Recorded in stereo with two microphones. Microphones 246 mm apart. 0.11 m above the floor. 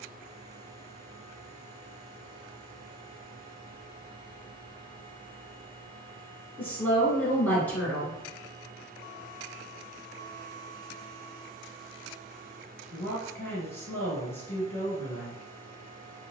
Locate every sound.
6.6 s a woman speaking: 5° left (ahead or behind), 1.7 m
12.9 s a woman speaking: 10° left (ahead or behind), 1.4 m